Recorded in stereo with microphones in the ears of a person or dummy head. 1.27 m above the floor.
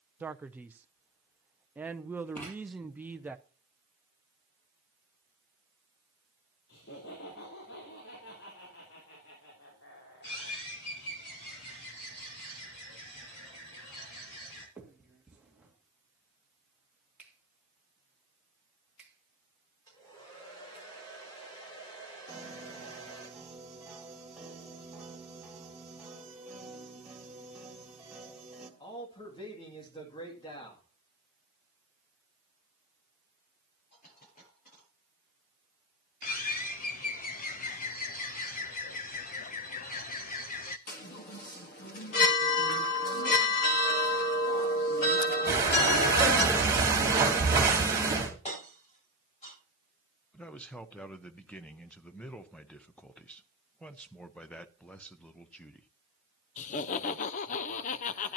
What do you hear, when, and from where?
0.2 s a man speaking: 10° right (ahead or behind), 0.5 m
2.4 s writing: 5° left (ahead or behind), 6 m
6.7 s laughter: 65° left (ahead or behind), 3.5 m
10.2 s a bird: 55° left (ahead or behind), 2.5 m
14.8 s a finger snap: 5° right (ahead or behind), 2 m
19.9 s a hair dryer: 20° left (ahead or behind), 5.5 m
22.3 s a piano: 10° right (ahead or behind), 1.8 m
28.8 s a man speaking: 25° left (ahead or behind), 2.5 m
33.9 s a dropped coin: 45° left (ahead or behind), 8.5 m
36.2 s a bird: 45° left (ahead or behind), 0.6 m
40.9 s a chime: 55° left (ahead or behind), 1.4 m
45.5 s breathing: 20° right (ahead or behind), 2.5 m
48.5 s hammering: 35° left (ahead or behind), 5.5 m
50.3 s a man speaking: 5° left (ahead or behind), 0.7 m
56.6 s laughter: 40° left (ahead or behind), 0.5 m